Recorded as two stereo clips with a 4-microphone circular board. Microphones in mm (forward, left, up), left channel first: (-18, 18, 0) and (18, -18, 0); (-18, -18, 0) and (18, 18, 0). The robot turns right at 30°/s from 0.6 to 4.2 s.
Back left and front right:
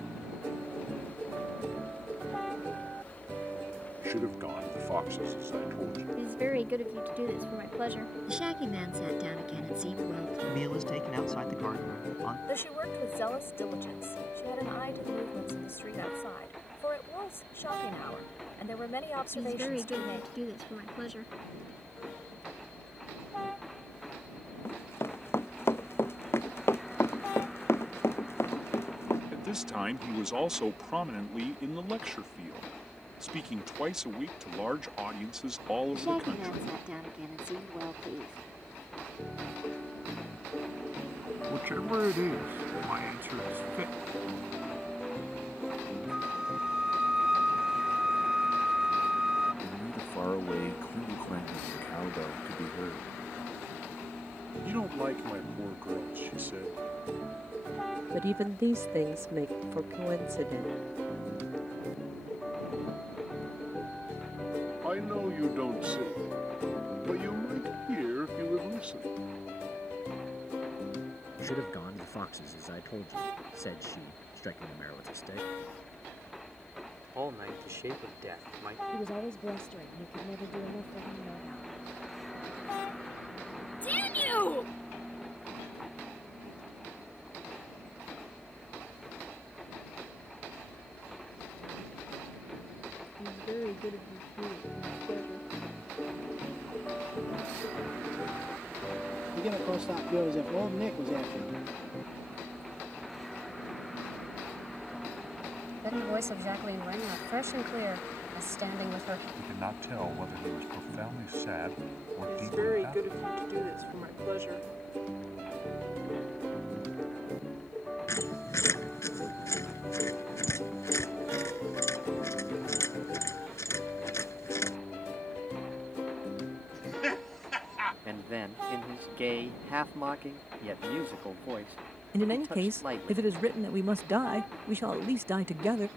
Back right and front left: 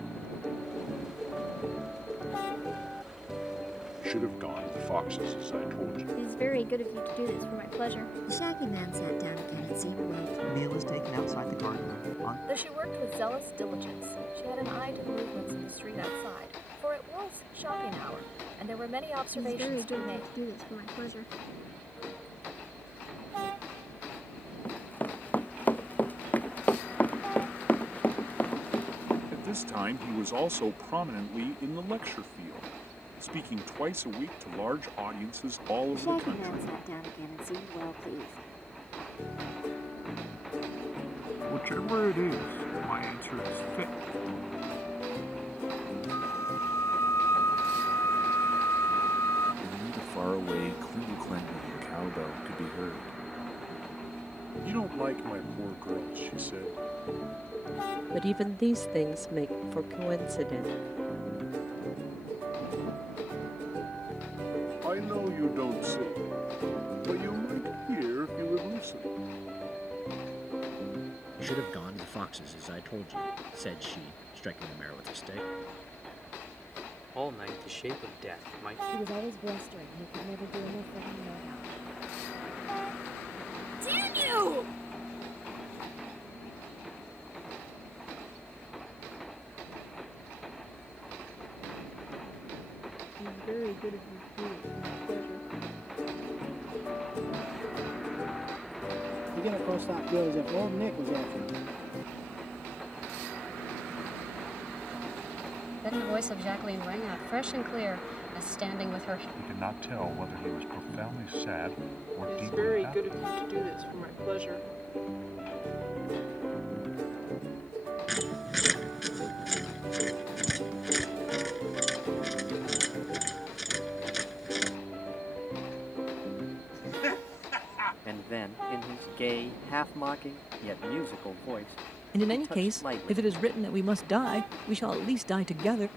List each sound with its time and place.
4.0 s a man speaking: 30° right; by 6.1 s 25° right
6.2 s a woman speaking: 90° right
8.3 s a woman speaking: 120° right
10.5 s a man speaking: 150° right
12.5 s a woman speaking: 95° left
19.4 s a woman speaking: 135° right
24.6 s running footsteps: 170° left; by 29.2 s 165° left
29.3 s a man speaking: 30° left
35.9 s a woman speaking: 115° right
41.5 s a man speaking: 90° right
46.1 s a flute: 120° right
49.6 s a man speaking: 130° left
54.6 s a man speaking: 5° right
58.1 s a woman speaking: 45° right
64.8 s a man speaking: 20° left
71.4 s a man speaking: 135° left
77.2 s a man speaking: 40° right
78.9 s a woman speaking: 75° left
83.8 s a shout: 80° left
93.2 s a woman speaking: 175° left
99.3 s a man speaking: 20° left
105.8 s a woman speaking: 25° right
109.4 s a man speaking: 15° right
112.3 s a woman speaking: 20° right
118.1 s a squeak: 135° left
126.7 s laughter: 145° right
128.1 s a man speaking: 95° right
132.1 s a man speaking: 35° right